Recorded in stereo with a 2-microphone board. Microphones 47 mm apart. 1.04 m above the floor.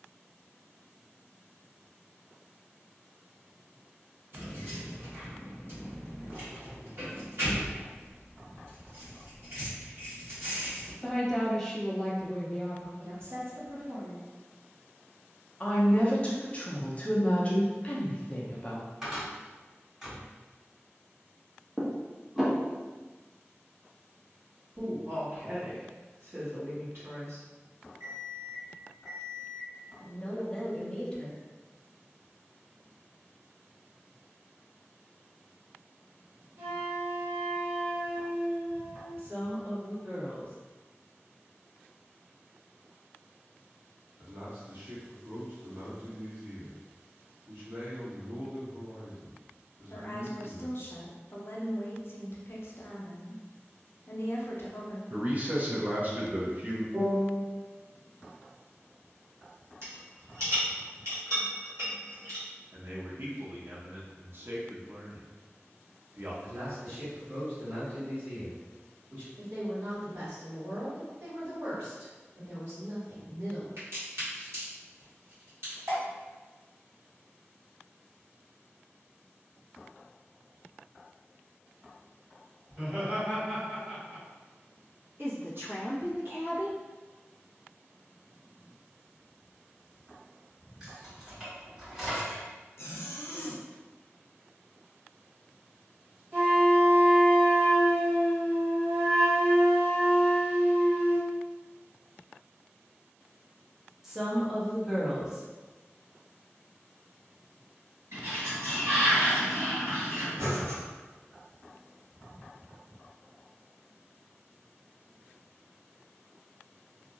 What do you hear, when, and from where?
4.3 s keys jangling: 50° right (ahead or behind), 1.4 m
11.0 s a woman speaking: 5° left (ahead or behind), 0.8 m
13.0 s a woman speaking: 60° right (ahead or behind), 1.3 m
15.6 s a woman speaking: 30° left (ahead or behind), 0.6 m
19.0 s a cupboard door: 10° right (ahead or behind), 1.7 m
21.8 s dishes clattering: 5° right (ahead or behind), 0.7 m
24.8 s a woman speaking: 65° right (ahead or behind), 1.5 m
28.0 s an alarm clock: 80° right, 1.4 m
30.0 s a woman speaking: 20° left (ahead or behind), 0.6 m
36.6 s a flute: 65° right (ahead or behind), 1.5 m
39.2 s a woman speaking: 50° right (ahead or behind), 1.5 m
44.2 s a man speaking: 50° right (ahead or behind), 1.6 m
49.9 s a woman speaking: 55° left (ahead or behind), 0.7 m
55.1 s a man speaking: 35° right (ahead or behind), 0.7 m
56.9 s a piano: 20° right (ahead or behind), 1.9 m
59.8 s a rattle: 65° right (ahead or behind), 1.2 m
62.7 s a man speaking: 50° right (ahead or behind), 0.7 m
66.4 s a man speaking: 55° right (ahead or behind), 2.0 m
69.4 s a woman speaking: 60° right (ahead or behind), 1.8 m
73.8 s a crack: 55° right (ahead or behind), 1.6 m
75.9 s dripping: 65° right (ahead or behind), 2.0 m
82.7 s laughter: 35° right (ahead or behind), 1.6 m
85.2 s a woman speaking: 50° right (ahead or behind), 1.3 m
90.8 s keys jangling: 10° right (ahead or behind), 1.9 m
92.8 s a zipper: 65° left (ahead or behind), 0.6 m
96.3 s a flute: 40° right (ahead or behind), 1.2 m
104.0 s a woman speaking: 5° right (ahead or behind), 0.8 m
108.1 s a sliding door: 70° right (ahead or behind), 1.6 m
110.4 s breathing: 65° right (ahead or behind), 1.0 m